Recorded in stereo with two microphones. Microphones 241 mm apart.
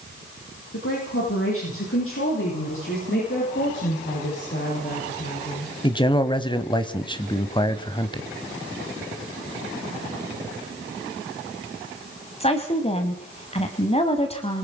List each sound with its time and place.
0.7 s a woman speaking: 70° left (ahead or behind), 9 m; by 5.7 s 45° left (ahead or behind), 14.5 m
5.8 s a man speaking: 20° left (ahead or behind), 1.6 m
12.4 s a woman speaking: 25° left (ahead or behind), 2 m